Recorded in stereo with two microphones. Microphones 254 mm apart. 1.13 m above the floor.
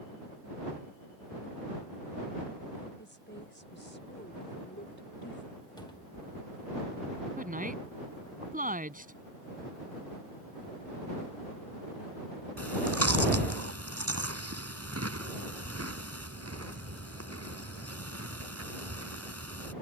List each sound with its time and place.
3.0 s a woman speaking: 45° left (ahead or behind)
5.8 s a cupboard door: 15° left (ahead or behind)
7.4 s a woman speaking: 30° right (ahead or behind)
12.6 s chewing: 70° right (ahead or behind)